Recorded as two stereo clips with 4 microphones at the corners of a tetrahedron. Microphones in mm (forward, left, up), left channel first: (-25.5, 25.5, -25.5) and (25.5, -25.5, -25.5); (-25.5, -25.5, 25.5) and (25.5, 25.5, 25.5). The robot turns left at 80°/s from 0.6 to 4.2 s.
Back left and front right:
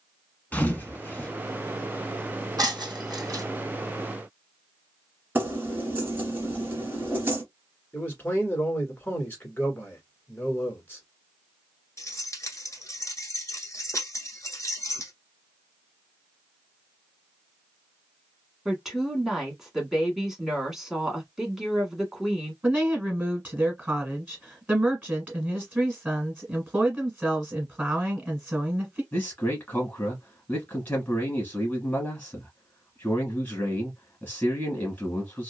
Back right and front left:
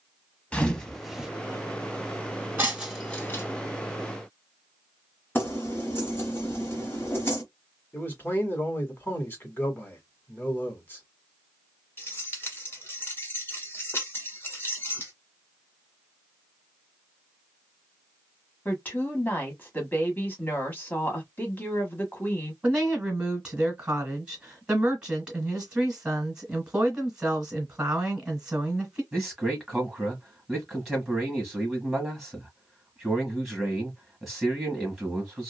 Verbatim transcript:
It was plain that only the ponies could go by it, no loads. For two nights the baby's nurse saw a figure of the queen. When they had removed to their cottage, the merchant and his three sons employed themselves in ploughing and sowing the field. This great conqueror lived contemporaneously with Manasseh, during whose reign Assyrian influence was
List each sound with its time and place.
0.5 s a thud: 170° left, 0.6 m; by 1.3 s 115° left, 0.6 m
2.6 s breaking glass: 15° right, 1.7 m; by 3.5 s 85° right, 1.7 m
5.3 s keys jangling: 90° right, 1.2 m
7.9 s a man speaking: 175° right, 1.5 m
12.0 s keys jangling: 170° left, 1.3 m
18.6 s a woman speaking: 125° right, 1.1 m
22.6 s a woman speaking: 15° right, 1.3 m
29.1 s a man speaking: 120° left, 1.2 m